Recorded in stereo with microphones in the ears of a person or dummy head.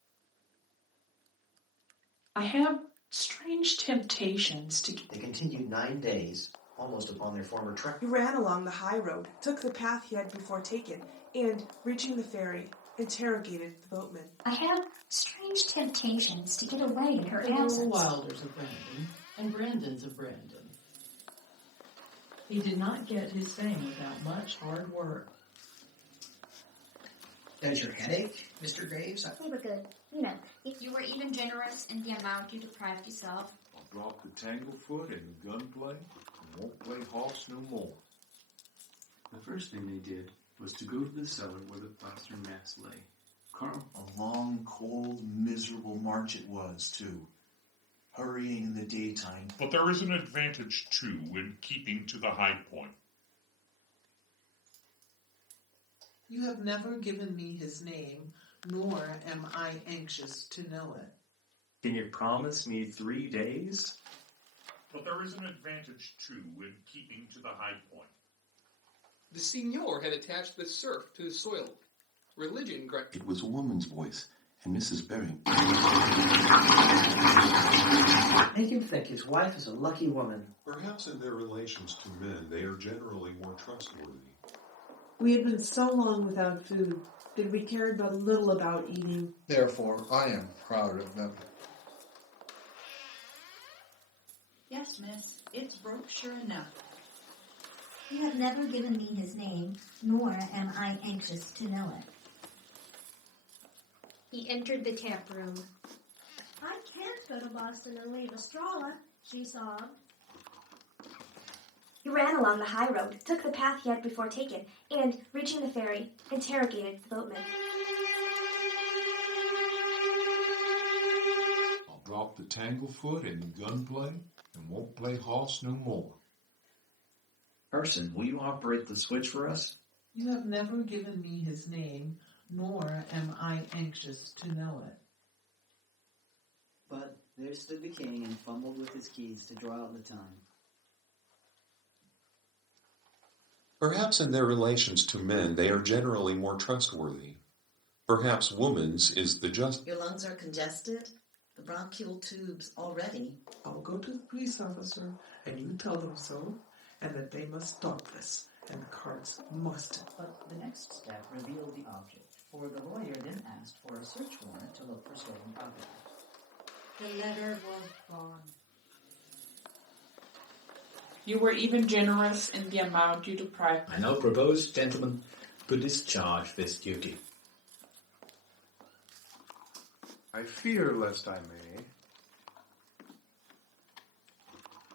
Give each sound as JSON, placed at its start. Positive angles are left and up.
{"t": 2.4, "sound": "a woman speaking", "side_deg": 5, "distance_m": 0.9}
{"t": 5.1, "sound": "a man speaking", "side_deg": 50, "distance_m": 1.4}
{"t": 8.0, "sound": "a woman speaking", "side_deg": 55, "distance_m": 0.8}
{"t": 14.4, "sound": "a woman speaking", "side_deg": 50, "distance_m": 1.7}
{"t": 17.4, "sound": "a woman speaking", "side_deg": 45, "distance_m": 1.5}
{"t": 22.5, "sound": "a woman speaking", "side_deg": 25, "distance_m": 1.2}
{"t": 27.6, "sound": "a man speaking", "side_deg": 55, "distance_m": 1.6}
{"t": 29.4, "sound": "a woman speaking", "side_deg": -10, "distance_m": 0.7}
{"t": 30.8, "sound": "a woman speaking", "side_deg": 65, "distance_m": 1.3}
{"t": 33.7, "sound": "a man speaking", "side_deg": 40, "distance_m": 0.7}
{"t": 39.3, "sound": "a man speaking", "side_deg": -30, "distance_m": 0.9}
{"t": 43.9, "sound": "a man speaking", "side_deg": 70, "distance_m": 0.8}
{"t": 49.6, "sound": "a man speaking", "side_deg": 40, "distance_m": 0.7}
{"t": 56.3, "sound": "a woman speaking", "side_deg": 75, "distance_m": 0.9}
{"t": 61.8, "sound": "a man speaking", "side_deg": 60, "distance_m": 0.7}
{"t": 64.9, "sound": "a man speaking", "side_deg": -15, "distance_m": 0.9}
{"t": 69.3, "sound": "a man speaking", "side_deg": 55, "distance_m": 0.7}
{"t": 73.1, "sound": "a man speaking", "side_deg": -5, "distance_m": 0.6}
{"t": 75.5, "sound": "boiling", "side_deg": 45, "distance_m": 1.0}
{"t": 78.5, "sound": "a man speaking", "side_deg": 45, "distance_m": 1.2}
{"t": 80.7, "sound": "a man speaking", "side_deg": 75, "distance_m": 1.0}
{"t": 85.2, "sound": "a woman speaking", "side_deg": 45, "distance_m": 0.6}
{"t": 89.5, "sound": "a man speaking", "side_deg": 40, "distance_m": 0.6}
{"t": 94.7, "sound": "a woman speaking", "side_deg": 20, "distance_m": 1.0}
{"t": 98.1, "sound": "a woman speaking", "side_deg": 50, "distance_m": 1.7}
{"t": 104.3, "sound": "a woman speaking", "side_deg": 50, "distance_m": 0.5}
{"t": 106.6, "sound": "a woman speaking", "side_deg": 70, "distance_m": 0.7}
{"t": 112.0, "sound": "a woman speaking", "side_deg": 0, "distance_m": 0.7}
{"t": 117.3, "sound": "a violin", "side_deg": 75, "distance_m": 0.5}
{"t": 121.9, "sound": "a man speaking", "side_deg": -50, "distance_m": 0.7}
{"t": 127.7, "sound": "a man speaking", "side_deg": 45, "distance_m": 0.8}
{"t": 130.1, "sound": "a woman speaking", "side_deg": 45, "distance_m": 1.5}
{"t": 136.9, "sound": "a man speaking", "side_deg": -15, "distance_m": 0.9}
{"t": 143.8, "sound": "a man speaking", "side_deg": -30, "distance_m": 0.5}
{"t": 149.9, "sound": "a woman speaking", "side_deg": 55, "distance_m": 0.9}
{"t": 153.6, "sound": "a woman speaking", "side_deg": 90, "distance_m": 1.2}
{"t": 160.2, "sound": "a man speaking", "side_deg": -5, "distance_m": 1.2}
{"t": 167.0, "sound": "a woman speaking", "side_deg": 50, "distance_m": 1.7}
{"t": 171.3, "sound": "a woman speaking", "side_deg": -35, "distance_m": 0.8}
{"t": 173.9, "sound": "a man speaking", "side_deg": 55, "distance_m": 0.6}
{"t": 180.3, "sound": "a man speaking", "side_deg": 50, "distance_m": 0.6}